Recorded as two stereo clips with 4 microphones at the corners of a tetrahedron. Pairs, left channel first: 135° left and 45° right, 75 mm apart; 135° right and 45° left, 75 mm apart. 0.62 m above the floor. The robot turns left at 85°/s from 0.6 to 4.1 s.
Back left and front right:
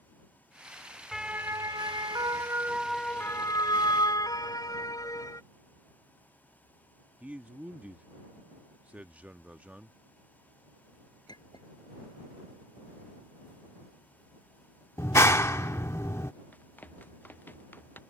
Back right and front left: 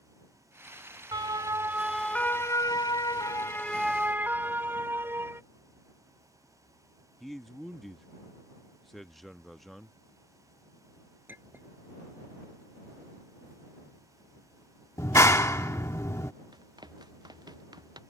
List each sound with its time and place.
1.1 s a siren: 40° left; by 5.4 s 100° left
7.2 s a man speaking: 55° right
11.3 s a clink: 110° left
15.0 s a clap: straight behind
16.5 s running footsteps: 65° left; by 18.0 s 70° left